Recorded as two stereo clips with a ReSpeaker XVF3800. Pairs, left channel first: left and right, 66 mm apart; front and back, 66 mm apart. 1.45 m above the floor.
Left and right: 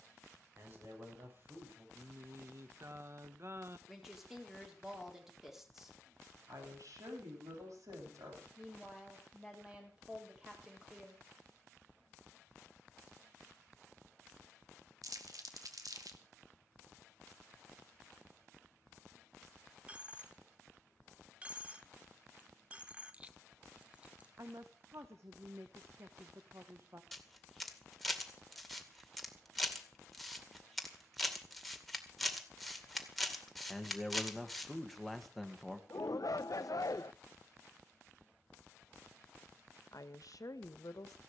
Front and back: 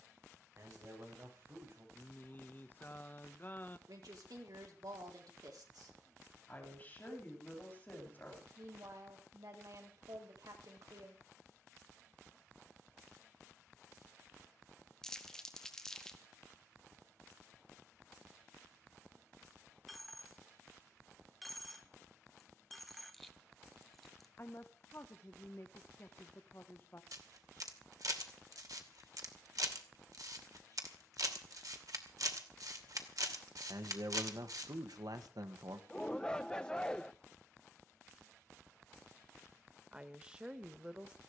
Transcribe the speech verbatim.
And there was a Futomi-Saga. Rincher's fingers balled into fists. I will show you little sister. Meanwhile, Ned Land pulled the captain clear. I must positively make a sketch of the cottage but And there was enough food to last them for... I assure you, little...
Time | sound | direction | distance
0.6 | a man speaking | 140° right | 7.5 m
1.9 | singing | 55° right | 0.9 m
3.9 | a woman speaking | 175° right | 4 m
6.5 | a woman speaking | 65° right | 9.5 m
8.6 | a woman speaking | 170° right | 6.5 m
15.0 | crumpling | 80° right | 2 m
19.9 | a dropped coin | 80° right | 1.1 m
24.4 | a woman speaking | 50° right | 1.2 m
27.1 | a camera shutter | straight behind | 2 m
33.7 | a man speaking | straight behind | 2.0 m
35.9 | a shout | 75° left | 0.6 m
39.9 | a woman speaking | 105° left | 1.3 m